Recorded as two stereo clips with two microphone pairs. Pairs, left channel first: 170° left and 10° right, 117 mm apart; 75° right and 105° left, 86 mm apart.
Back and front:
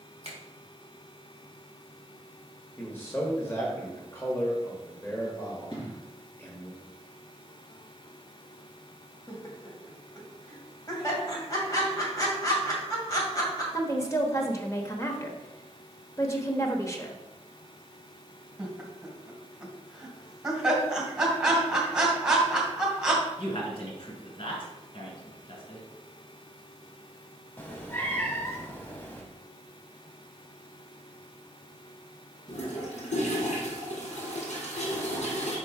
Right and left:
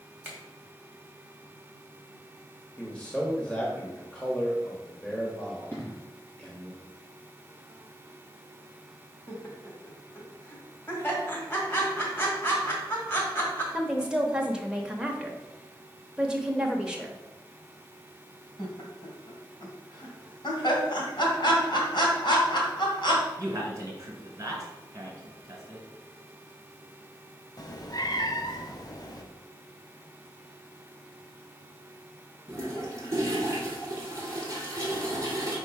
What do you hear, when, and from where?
0.2 s a finger snap: 165° left, 1.8 m
2.8 s a man speaking: 140° right, 1.2 m
5.7 s an explosion: 145° right, 3 m
9.3 s laughter: 135° right, 1.8 m
13.7 s a woman speaking: 170° left, 0.9 m
18.6 s laughter: 95° right, 2 m
23.4 s a man speaking: 145° left, 2.5 m
27.6 s a cat meowing: 115° right, 0.9 m
32.5 s a toilet flushing: 160° left, 3 m